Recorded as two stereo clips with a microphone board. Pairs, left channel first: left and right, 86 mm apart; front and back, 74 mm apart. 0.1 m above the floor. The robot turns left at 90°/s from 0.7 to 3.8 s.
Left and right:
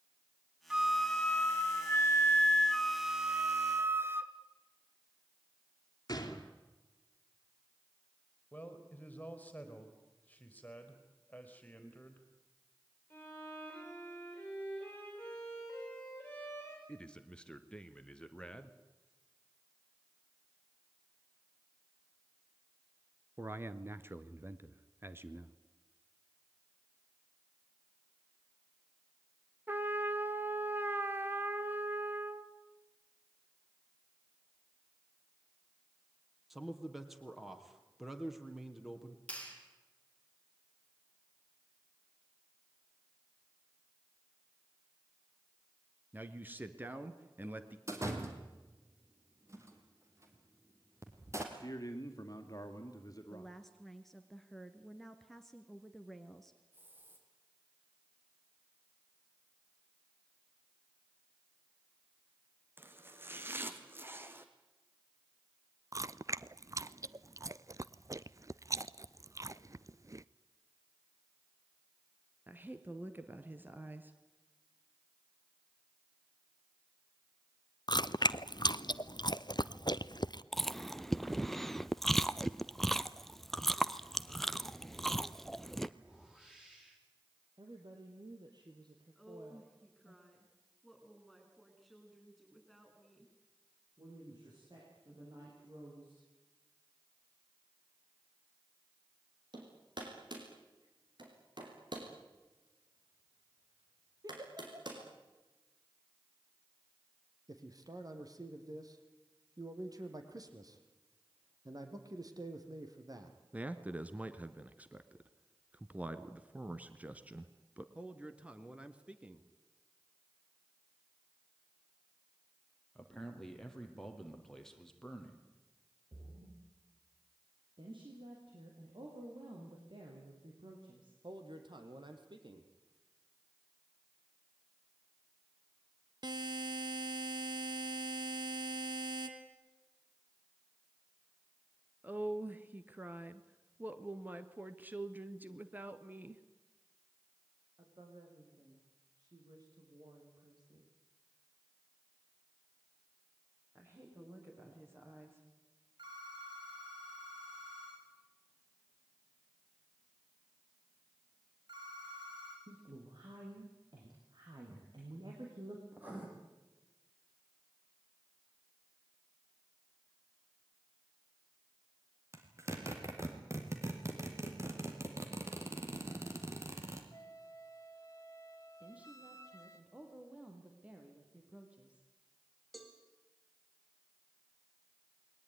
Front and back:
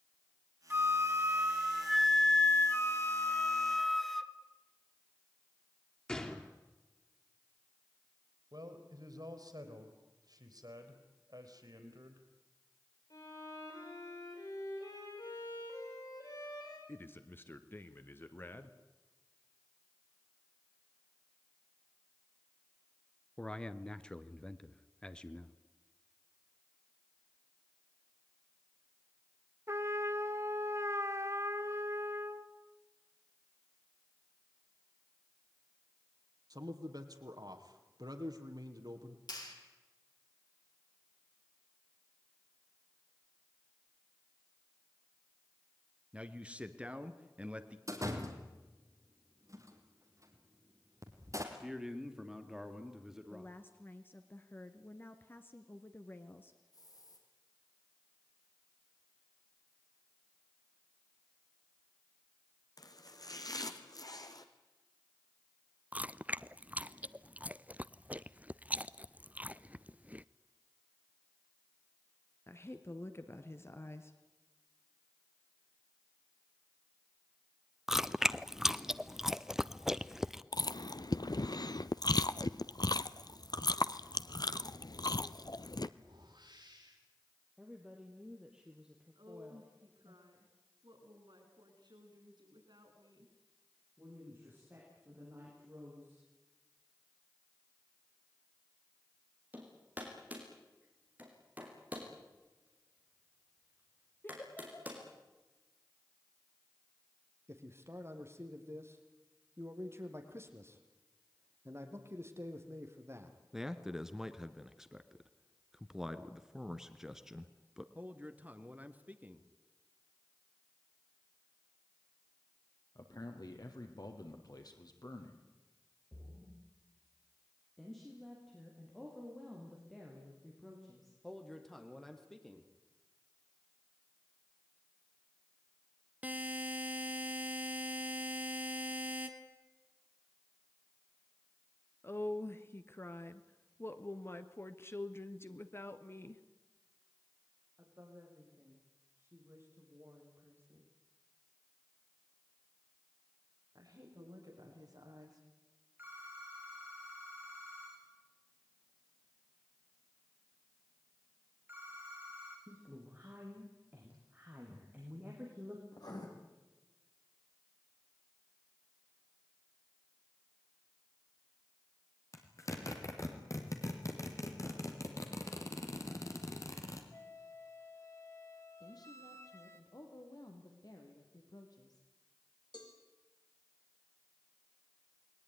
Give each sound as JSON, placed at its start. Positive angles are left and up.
{"t": 0.7, "sound": "a flute", "azimuth_deg": -160, "distance_m": 1.2}
{"t": 6.1, "sound": "a gunshot", "azimuth_deg": 75, "distance_m": 2.5}
{"t": 8.5, "sound": "a man speaking", "azimuth_deg": 160, "distance_m": 3.5}
{"t": 13.1, "sound": "a violin", "azimuth_deg": 20, "distance_m": 8.5}
{"t": 16.9, "sound": "a man speaking", "azimuth_deg": 20, "distance_m": 1.7}
{"t": 23.4, "sound": "a man speaking", "azimuth_deg": -65, "distance_m": 1.3}
{"t": 29.7, "sound": "a trumpet", "azimuth_deg": -145, "distance_m": 1.2}
{"t": 36.5, "sound": "a man speaking", "azimuth_deg": -175, "distance_m": 3.0}
{"t": 39.3, "sound": "a clap", "azimuth_deg": 15, "distance_m": 4.5}
{"t": 46.1, "sound": "a man speaking", "azimuth_deg": -125, "distance_m": 1.8}
{"t": 47.9, "sound": "a door slam", "azimuth_deg": -140, "distance_m": 3.5}
{"t": 51.5, "sound": "a man speaking", "azimuth_deg": 100, "distance_m": 2.5}
{"t": 53.3, "sound": "a woman speaking", "azimuth_deg": 5, "distance_m": 1.3}
{"t": 56.7, "sound": "a hiss", "azimuth_deg": -25, "distance_m": 4.5}
{"t": 62.8, "sound": "chopping", "azimuth_deg": -30, "distance_m": 2.0}
{"t": 65.9, "sound": "chewing", "azimuth_deg": -115, "distance_m": 0.5}
{"t": 72.5, "sound": "a woman speaking", "azimuth_deg": -35, "distance_m": 1.9}
{"t": 77.9, "sound": "chewing", "azimuth_deg": 95, "distance_m": 0.7}
{"t": 80.5, "sound": "chewing", "azimuth_deg": 5, "distance_m": 0.7}
{"t": 86.0, "sound": "a whoosh", "azimuth_deg": -175, "distance_m": 6.5}
{"t": 87.6, "sound": "a woman speaking", "azimuth_deg": -100, "distance_m": 2.5}
{"t": 89.2, "sound": "a woman speaking", "azimuth_deg": 180, "distance_m": 8.5}
{"t": 94.0, "sound": "a woman speaking", "azimuth_deg": -120, "distance_m": 9.0}
{"t": 99.5, "sound": "hammering", "azimuth_deg": -110, "distance_m": 5.5}
{"t": 104.2, "sound": "a giggle", "azimuth_deg": -55, "distance_m": 3.0}
{"t": 107.5, "sound": "a man speaking", "azimuth_deg": -130, "distance_m": 3.5}
{"t": 113.5, "sound": "a man speaking", "azimuth_deg": -105, "distance_m": 1.2}
{"t": 118.0, "sound": "a man speaking", "azimuth_deg": -145, "distance_m": 1.6}
{"t": 123.0, "sound": "a man speaking", "azimuth_deg": 5, "distance_m": 3.5}
{"t": 126.1, "sound": "a splash", "azimuth_deg": -90, "distance_m": 8.0}
{"t": 127.8, "sound": "a woman speaking", "azimuth_deg": -90, "distance_m": 5.0}
{"t": 131.2, "sound": "a man speaking", "azimuth_deg": -85, "distance_m": 3.5}
{"t": 136.2, "sound": "a buzzer", "azimuth_deg": -115, "distance_m": 2.0}
{"t": 142.0, "sound": "a woman speaking", "azimuth_deg": -35, "distance_m": 1.4}
{"t": 147.8, "sound": "a woman speaking", "azimuth_deg": -125, "distance_m": 6.0}
{"t": 153.8, "sound": "a woman speaking", "azimuth_deg": -150, "distance_m": 8.0}
{"t": 156.0, "sound": "a phone ringing", "azimuth_deg": -115, "distance_m": 5.5}
{"t": 162.7, "sound": "a woman speaking", "azimuth_deg": -115, "distance_m": 4.5}
{"t": 165.9, "sound": "writing", "azimuth_deg": -20, "distance_m": 5.5}
{"t": 172.3, "sound": "a zipper", "azimuth_deg": -35, "distance_m": 3.0}
{"t": 177.1, "sound": "a flute", "azimuth_deg": 45, "distance_m": 1.7}
{"t": 178.8, "sound": "a woman speaking", "azimuth_deg": -15, "distance_m": 4.0}
{"t": 182.7, "sound": "a cowbell", "azimuth_deg": 0, "distance_m": 4.0}